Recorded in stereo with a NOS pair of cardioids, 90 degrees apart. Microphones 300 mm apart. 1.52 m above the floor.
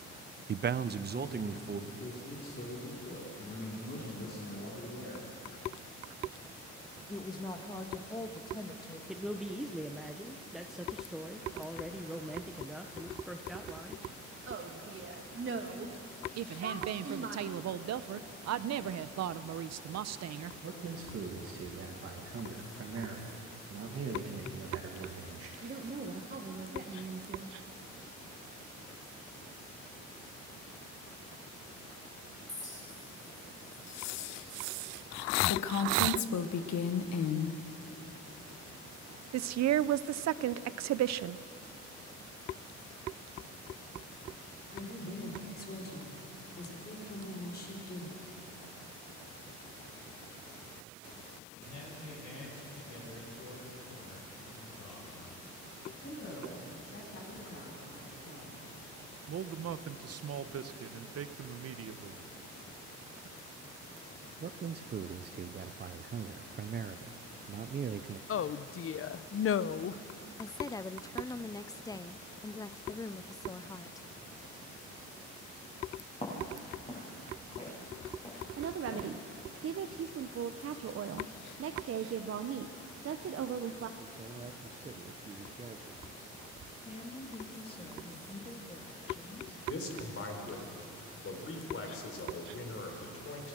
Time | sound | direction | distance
0.5 | a man speaking | 40° right | 0.6 m
1.9 | a man speaking | 35° left | 4 m
7.1 | a woman speaking | 15° left | 2 m
9.1 | a man speaking | straight ahead | 1.1 m
14.5 | a woman speaking | 40° right | 2.5 m
16.4 | a woman speaking | 60° right | 0.9 m
20.6 | a man speaking | 50° right | 2 m
25.6 | a woman speaking | 30° right | 1.7 m
32.5 | a clink | 25° left | 5.5 m
35.5 | a woman speaking | 65° left | 1.5 m
39.3 | a woman speaking | 65° right | 0.6 m
44.7 | a woman speaking | 35° left | 4 m
51.5 | a man speaking | 65° left | 7.5 m
56.0 | a woman speaking | 50° left | 9.5 m
59.3 | a man speaking | 55° right | 1.1 m
64.4 | a man speaking | 35° right | 0.6 m
68.3 | a woman speaking | 50° left | 0.8 m
70.4 | a woman speaking | 10° left | 0.5 m
76.2 | footsteps | 25° left | 7.5 m
78.6 | a woman speaking | 50° right | 0.9 m
84.0 | a man speaking | 25° right | 1.1 m
86.8 | a woman speaking | 20° left | 3.5 m
89.7 | a man speaking | 50° left | 4.5 m